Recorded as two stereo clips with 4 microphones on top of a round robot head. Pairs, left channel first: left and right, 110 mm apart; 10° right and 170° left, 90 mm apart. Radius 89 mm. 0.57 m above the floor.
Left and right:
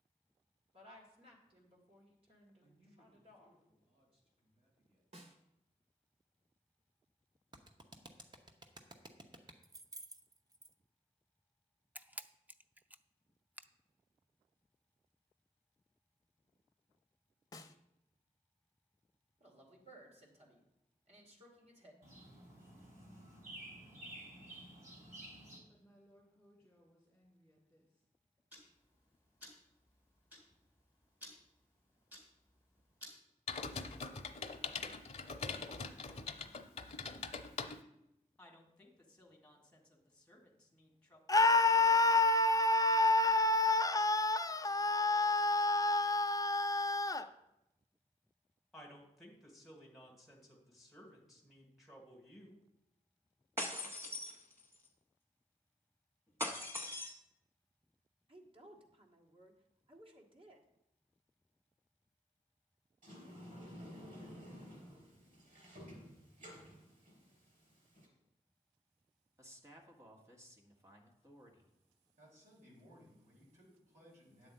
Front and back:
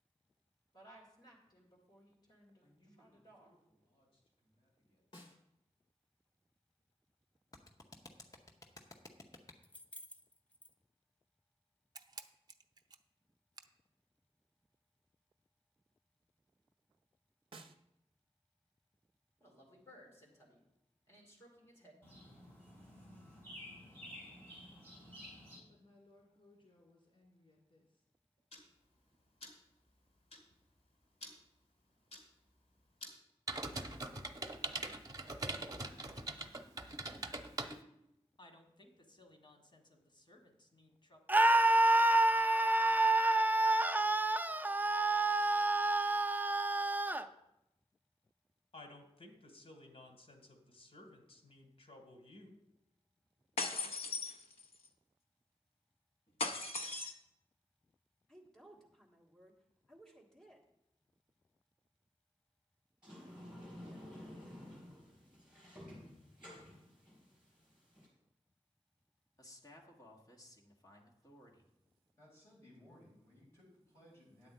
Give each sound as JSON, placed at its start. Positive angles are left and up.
{"t": 0.7, "sound": "a woman speaking", "azimuth_deg": -55, "distance_m": 2.5}
{"t": 2.6, "sound": "a man speaking", "azimuth_deg": -45, "distance_m": 3.5}
{"t": 5.1, "sound": "a snare drum", "azimuth_deg": -50, "distance_m": 1.2}
{"t": 7.5, "sound": "a clap", "azimuth_deg": -50, "distance_m": 0.9}
{"t": 9.6, "sound": "keys jangling", "azimuth_deg": -70, "distance_m": 0.6}
{"t": 11.9, "sound": "a camera shutter", "azimuth_deg": -165, "distance_m": 0.5}
{"t": 17.5, "sound": "a snare drum", "azimuth_deg": 145, "distance_m": 0.6}
{"t": 19.4, "sound": "a man speaking", "azimuth_deg": -70, "distance_m": 2.5}
{"t": 22.0, "sound": "a bird", "azimuth_deg": -85, "distance_m": 3.0}
{"t": 25.7, "sound": "a woman speaking", "azimuth_deg": 5, "distance_m": 2.0}
{"t": 28.5, "sound": "ticking", "azimuth_deg": -10, "distance_m": 2.0}
{"t": 33.5, "sound": "typing on a keyboard", "azimuth_deg": 120, "distance_m": 0.7}
{"t": 38.4, "sound": "a woman speaking", "azimuth_deg": 10, "distance_m": 1.7}
{"t": 41.3, "sound": "a scream", "azimuth_deg": 115, "distance_m": 0.7}
{"t": 48.7, "sound": "a woman speaking", "azimuth_deg": 0, "distance_m": 1.9}
{"t": 53.6, "sound": "breaking glass", "azimuth_deg": -15, "distance_m": 0.6}
{"t": 58.3, "sound": "a woman speaking", "azimuth_deg": -90, "distance_m": 1.6}
{"t": 63.0, "sound": "a sliding door", "azimuth_deg": -105, "distance_m": 4.0}
{"t": 69.4, "sound": "a man speaking", "azimuth_deg": -35, "distance_m": 1.7}
{"t": 72.2, "sound": "a man speaking", "azimuth_deg": -75, "distance_m": 4.0}